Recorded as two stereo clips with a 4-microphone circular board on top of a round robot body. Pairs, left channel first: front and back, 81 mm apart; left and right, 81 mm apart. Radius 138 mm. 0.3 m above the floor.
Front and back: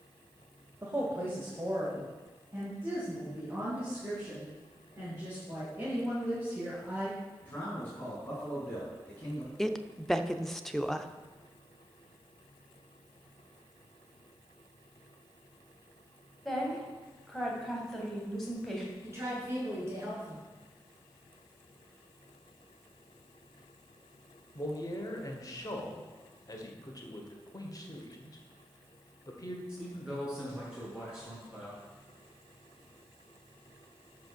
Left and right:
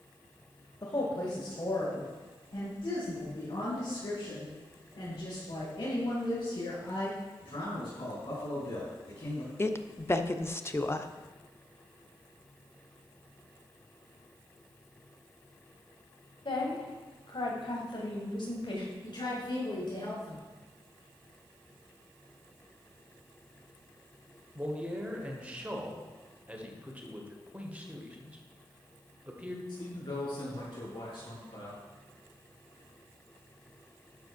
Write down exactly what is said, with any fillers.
The whole place is horrible and dismal beyond description. And just like anyone lives here, I... Drown was called Buffalo Bill, the king of... It beckons to us. Then, cried Kathleen, losing patience. He tried feebly to help them. Moliere and Shaw, as he puts it with quaint seriousness, appeared... Sleep envelops him like to a black storm cloud.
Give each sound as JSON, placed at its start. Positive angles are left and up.
{"t": 0.8, "sound": "a woman speaking", "azimuth_deg": 120, "distance_m": 1.7}
{"t": 7.4, "sound": "a man speaking", "azimuth_deg": 70, "distance_m": 5.5}
{"t": 9.6, "sound": "a woman speaking", "azimuth_deg": 85, "distance_m": 0.9}
{"t": 16.4, "sound": "a woman speaking", "azimuth_deg": 90, "distance_m": 3.0}
{"t": 19.0, "sound": "a woman speaking", "azimuth_deg": 120, "distance_m": 5.5}
{"t": 24.6, "sound": "a man speaking", "azimuth_deg": -25, "distance_m": 2.0}
{"t": 29.7, "sound": "a man speaking", "azimuth_deg": 100, "distance_m": 5.5}